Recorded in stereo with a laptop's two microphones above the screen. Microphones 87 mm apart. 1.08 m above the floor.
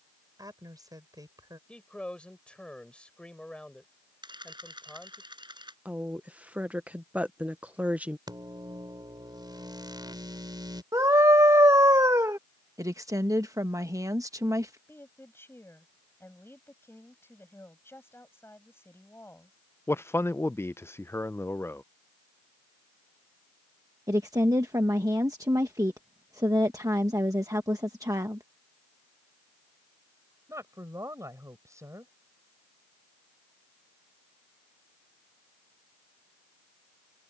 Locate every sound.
0.4 s a woman speaking: 45° right (ahead or behind)
1.7 s a man speaking: 10° left (ahead or behind)
4.2 s a camera shutter: 55° right (ahead or behind)
5.8 s a woman speaking: 15° right (ahead or behind)
8.3 s a microwave: 50° right (ahead or behind)
10.9 s a scream: 40° right (ahead or behind)
12.8 s a woman speaking: 40° right (ahead or behind)
14.9 s a woman speaking: 25° left (ahead or behind)
19.9 s a man speaking: 25° left (ahead or behind)
24.1 s a woman speaking: 40° right (ahead or behind)
30.5 s a woman speaking: 35° right (ahead or behind)